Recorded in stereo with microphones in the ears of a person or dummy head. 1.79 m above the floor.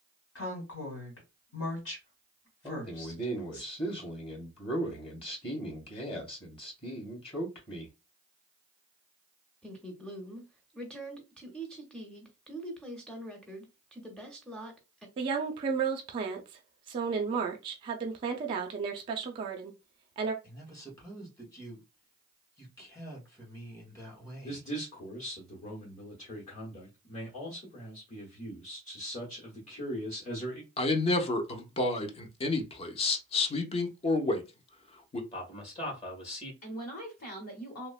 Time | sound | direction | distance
0.3 | a woman speaking | 70° left (ahead or behind) | 1.4 m
2.6 | a man speaking | 35° left (ahead or behind) | 2 m
9.6 | a woman speaking | 5° left (ahead or behind) | 0.6 m
15.2 | a woman speaking | 25° right (ahead or behind) | 0.5 m
20.4 | a man speaking | 20° left (ahead or behind) | 1.9 m
24.4 | a man speaking | 35° left (ahead or behind) | 1.0 m
30.8 | a man speaking | 35° left (ahead or behind) | 0.7 m
35.3 | a man speaking | 35° left (ahead or behind) | 1.7 m
36.6 | a woman speaking | 50° left (ahead or behind) | 1.0 m